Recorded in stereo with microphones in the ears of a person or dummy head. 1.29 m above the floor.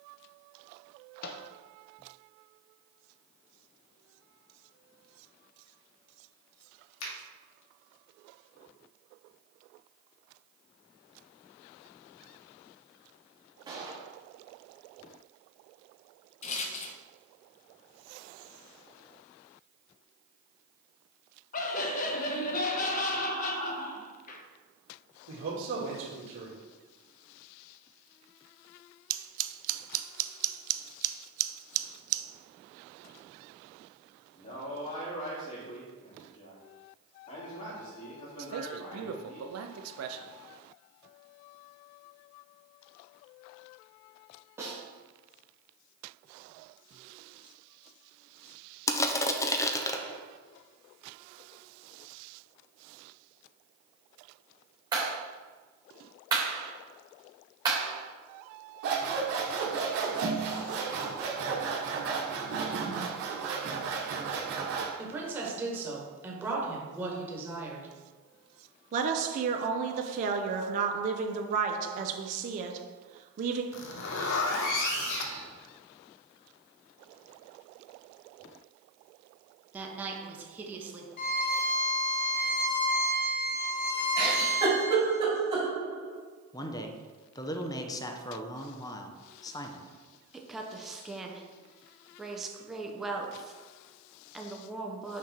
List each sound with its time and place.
1.2 s a microwave: 50° left (ahead or behind), 0.7 m
7.0 s a finger snap: 75° left (ahead or behind), 2.0 m
13.7 s a gunshot: 20° right (ahead or behind), 1.1 m
16.4 s a rattle: 40° left (ahead or behind), 0.6 m
21.5 s laughter: 45° left (ahead or behind), 0.8 m
25.3 s a man speaking: 70° right (ahead or behind), 2 m
29.1 s scissors: 45° right (ahead or behind), 0.6 m
34.4 s a man speaking: 40° left (ahead or behind), 3 m
38.4 s a man speaking: 85° right, 0.7 m
44.6 s a snare drum: 15° right (ahead or behind), 1.2 m
48.9 s crushing: 15° left (ahead or behind), 0.6 m
54.9 s a clap: 20° right (ahead or behind), 2.5 m
58.8 s scissors: 50° right (ahead or behind), 1.2 m
65.0 s a woman speaking: 15° right (ahead or behind), 1.5 m
68.9 s a woman speaking: 45° right (ahead or behind), 0.6 m
73.7 s a zipper: 70° left (ahead or behind), 0.7 m
79.7 s a woman speaking: 10° right (ahead or behind), 0.9 m
81.2 s a violin: 55° left (ahead or behind), 0.8 m
84.2 s a giggle: 25° right (ahead or behind), 3 m
86.5 s a man speaking: 20° left (ahead or behind), 0.7 m
90.3 s a woman speaking: 5° right (ahead or behind), 0.6 m